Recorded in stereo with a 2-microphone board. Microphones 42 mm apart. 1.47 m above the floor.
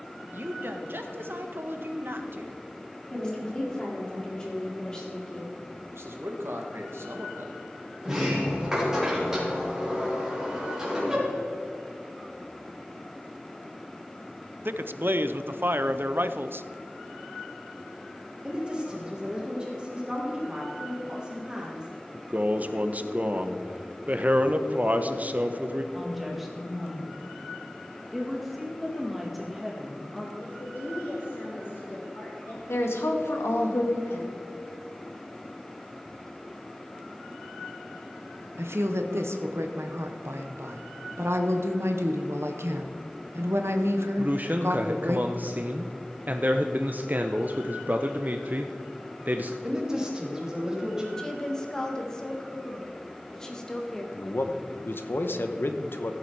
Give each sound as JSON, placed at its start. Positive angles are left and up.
{"t": 0.3, "sound": "a woman speaking", "side_deg": -60, "distance_m": 1.2}
{"t": 3.1, "sound": "a woman speaking", "side_deg": 20, "distance_m": 4.0}
{"t": 5.9, "sound": "a man speaking", "side_deg": -75, "distance_m": 1.7}
{"t": 8.0, "sound": "a sliding door", "side_deg": -15, "distance_m": 3.5}
{"t": 14.7, "sound": "a man speaking", "side_deg": -55, "distance_m": 0.5}
{"t": 18.4, "sound": "a woman speaking", "side_deg": -20, "distance_m": 1.7}
{"t": 22.1, "sound": "a man speaking", "side_deg": -40, "distance_m": 0.8}
{"t": 25.9, "sound": "a woman speaking", "side_deg": -5, "distance_m": 2.5}
{"t": 30.4, "sound": "a woman speaking", "side_deg": 75, "distance_m": 3.5}
{"t": 32.7, "sound": "a woman speaking", "side_deg": 80, "distance_m": 2.0}
{"t": 38.6, "sound": "a woman speaking", "side_deg": -85, "distance_m": 0.8}
{"t": 44.2, "sound": "a man speaking", "side_deg": -45, "distance_m": 0.6}
{"t": 49.6, "sound": "a woman speaking", "side_deg": -15, "distance_m": 2.5}
{"t": 51.2, "sound": "a woman speaking", "side_deg": 15, "distance_m": 1.6}
{"t": 54.1, "sound": "a man speaking", "side_deg": 60, "distance_m": 0.8}